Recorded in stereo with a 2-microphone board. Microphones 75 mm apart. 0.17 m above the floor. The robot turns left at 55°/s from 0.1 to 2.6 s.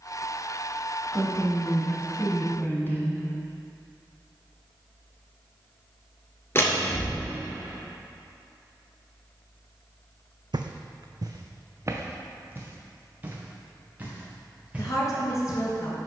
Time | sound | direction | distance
1.1 | a woman speaking | 5° left (ahead or behind) | 1.4 m
6.5 | a door slam | 35° left (ahead or behind) | 1.6 m
10.5 | footsteps | 75° right (ahead or behind) | 0.6 m
14.8 | a woman speaking | 45° left (ahead or behind) | 2.0 m